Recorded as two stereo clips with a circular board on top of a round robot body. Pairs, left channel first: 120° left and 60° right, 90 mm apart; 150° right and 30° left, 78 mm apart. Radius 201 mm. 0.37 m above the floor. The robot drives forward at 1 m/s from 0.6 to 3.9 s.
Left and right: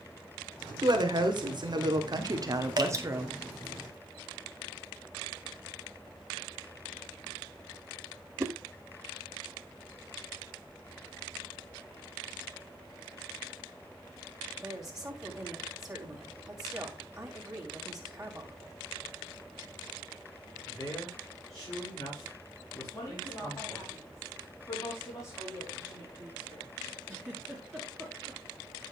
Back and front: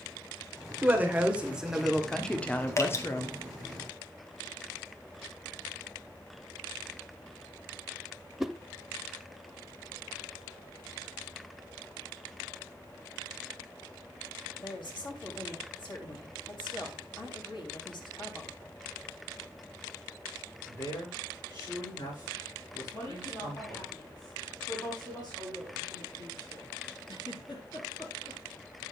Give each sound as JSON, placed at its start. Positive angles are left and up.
{"t": 0.8, "sound": "a woman speaking", "azimuth_deg": -35, "distance_m": 2.5}
{"t": 2.8, "sound": "dripping", "azimuth_deg": -100, "distance_m": 1.4}
{"t": 8.4, "sound": "a whoosh", "azimuth_deg": -50, "distance_m": 0.9}
{"t": 14.6, "sound": "a woman speaking", "azimuth_deg": -145, "distance_m": 3.0}
{"t": 20.7, "sound": "a man speaking", "azimuth_deg": 170, "distance_m": 7.0}
{"t": 22.9, "sound": "a woman speaking", "azimuth_deg": 175, "distance_m": 4.5}
{"t": 27.1, "sound": "a giggle", "azimuth_deg": -145, "distance_m": 3.0}